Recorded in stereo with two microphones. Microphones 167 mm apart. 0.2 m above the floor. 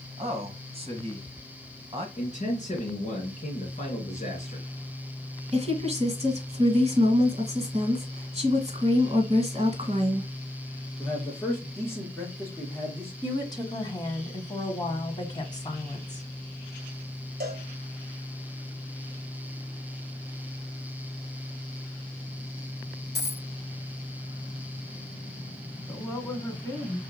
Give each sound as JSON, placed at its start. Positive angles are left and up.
{"t": 0.2, "sound": "a man speaking", "side_deg": -35, "distance_m": 1.3}
{"t": 2.2, "sound": "a man speaking", "side_deg": 45, "distance_m": 2.5}
{"t": 5.5, "sound": "a woman speaking", "side_deg": -40, "distance_m": 1.4}
{"t": 11.0, "sound": "a man speaking", "side_deg": 0, "distance_m": 3.0}
{"t": 13.2, "sound": "a woman speaking", "side_deg": 25, "distance_m": 1.4}
{"t": 17.4, "sound": "a cowbell", "side_deg": -60, "distance_m": 1.6}
{"t": 23.1, "sound": "a dropped coin", "side_deg": 75, "distance_m": 0.6}
{"t": 25.9, "sound": "a woman speaking", "side_deg": 15, "distance_m": 1.3}